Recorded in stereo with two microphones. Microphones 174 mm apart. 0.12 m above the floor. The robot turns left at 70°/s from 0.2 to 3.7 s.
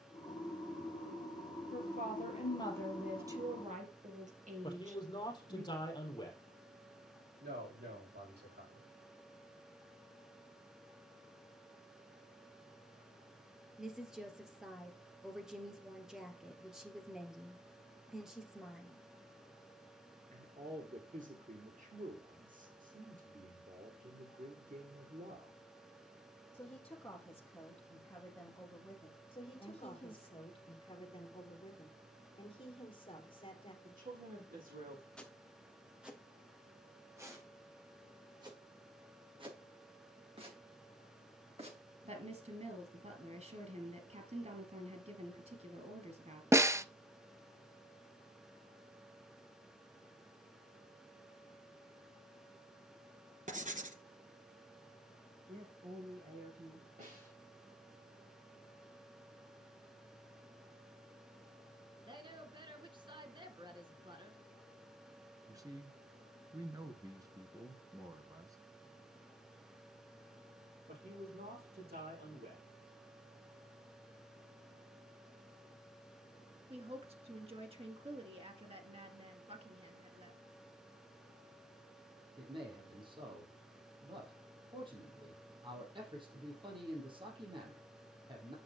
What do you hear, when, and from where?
1.7 s a woman speaking: 90° left, 3.5 m; by 5.6 s 50° right, 3.5 m
4.6 s a man speaking: 25° left (ahead or behind), 3.5 m
7.4 s a man speaking: 70° right (ahead or behind), 6 m
13.8 s a woman speaking: 5° right (ahead or behind), 2.5 m
20.3 s a man speaking: 50° right (ahead or behind), 2 m
26.5 s a woman speaking: 5° left (ahead or behind), 4.5 m
29.3 s a woman speaking: 30° left (ahead or behind), 3 m
33.8 s a woman speaking: 50° right (ahead or behind), 7 m
35.2 s footsteps: 5° left (ahead or behind), 2.5 m; by 41.8 s 40° right (ahead or behind), 5.5 m
42.0 s a woman speaking: 45° right (ahead or behind), 2.5 m
46.5 s a snare drum: 15° right (ahead or behind), 0.6 m
53.5 s writing: 45° right (ahead or behind), 1.2 m
55.5 s a man speaking: 50° right (ahead or behind), 6 m
57.0 s a snare drum: 50° right (ahead or behind), 5.5 m
62.1 s a woman speaking: 25° right (ahead or behind), 1.5 m
65.5 s a man speaking: 20° right (ahead or behind), 1.3 m
70.9 s a man speaking: 65° right (ahead or behind), 6 m
76.7 s a woman speaking: 35° right (ahead or behind), 1.5 m
82.4 s a man speaking: 30° right (ahead or behind), 4 m